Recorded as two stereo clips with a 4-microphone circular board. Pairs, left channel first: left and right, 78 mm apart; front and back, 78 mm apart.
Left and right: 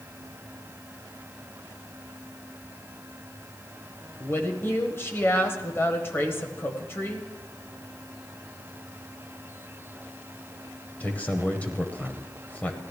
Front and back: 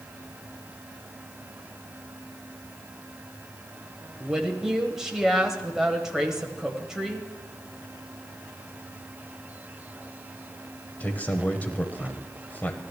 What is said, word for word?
Wouldn't you? She asked without a trace of coquetry. Take subway to Brooklyn. Flight.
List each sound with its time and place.
4.2 s a woman speaking: 105° left, 1.2 m
11.0 s a man speaking: 45° left, 1.0 m